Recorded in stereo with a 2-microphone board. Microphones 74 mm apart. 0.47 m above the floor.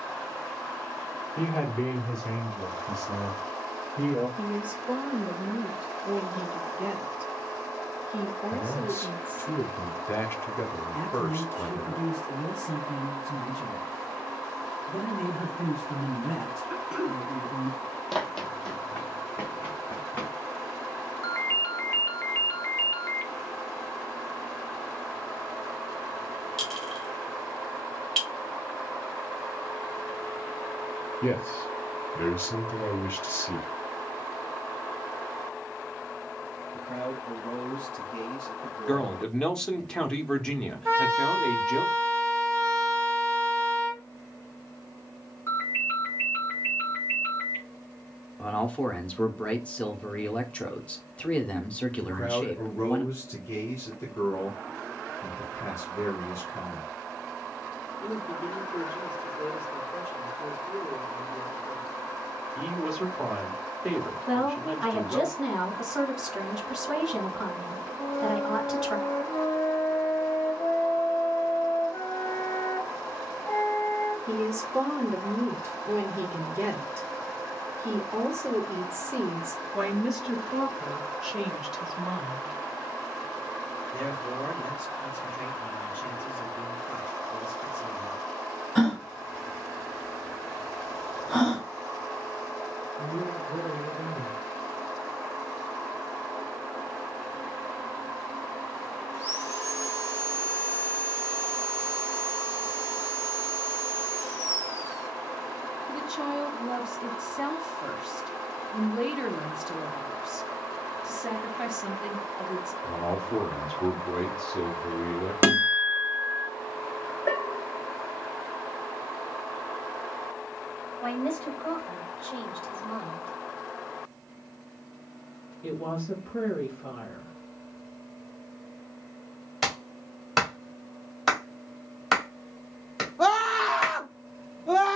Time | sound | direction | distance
1.4 | a man speaking | 20° left (ahead or behind) | 0.9 m
4.4 | a woman speaking | 20° right (ahead or behind) | 1.1 m
8.5 | a man speaking | 35° left (ahead or behind) | 0.8 m
10.9 | a man speaking | 10° left (ahead or behind) | 2.5 m
16.7 | throat clearing | 10° right (ahead or behind) | 0.5 m
18.1 | running footsteps | centre (ahead or behind) | 0.9 m
21.2 | a ringtone | 40° left (ahead or behind) | 0.6 m
26.6 | a clink | 5° left (ahead or behind) | 1.4 m
31.2 | a man speaking | 30° left (ahead or behind) | 1.0 m
36.7 | a man speaking | 15° left (ahead or behind) | 2.5 m
38.9 | a man speaking | 10° left (ahead or behind) | 0.8 m
40.9 | a trumpet | 35° right (ahead or behind) | 0.9 m
45.5 | a ringtone | 30° left (ahead or behind) | 3 m
48.4 | a man speaking | 15° left (ahead or behind) | 0.8 m
52.0 | a man speaking | 35° left (ahead or behind) | 1.9 m
58.0 | a man speaking | 25° left (ahead or behind) | 4 m
62.5 | a woman speaking | 10° right (ahead or behind) | 1.5 m
64.3 | a woman speaking | 10° right (ahead or behind) | 2.5 m
68.0 | a flute | 35° left (ahead or behind) | 0.9 m
74.3 | a woman speaking | 35° right (ahead or behind) | 1.5 m
79.7 | a woman speaking | 10° right (ahead or behind) | 1.6 m
83.9 | a man speaking | 25° left (ahead or behind) | 4 m
88.8 | a gasp | 10° left (ahead or behind) | 3.5 m
93.0 | a man speaking | 25° left (ahead or behind) | 1.8 m
99.1 | sawing | 35° left (ahead or behind) | 1.8 m
105.9 | a woman speaking | 10° right (ahead or behind) | 0.8 m
112.8 | a man speaking | 10° left (ahead or behind) | 0.9 m
115.4 | a guitar | 30° right (ahead or behind) | 1.0 m
117.3 | a bell | 35° left (ahead or behind) | 2 m
121.0 | a woman speaking | 15° left (ahead or behind) | 2.5 m
125.6 | a woman speaking | 30° left (ahead or behind) | 3.5 m
129.6 | a clap | centre (ahead or behind) | 1.9 m
133.2 | a scream | centre (ahead or behind) | 0.7 m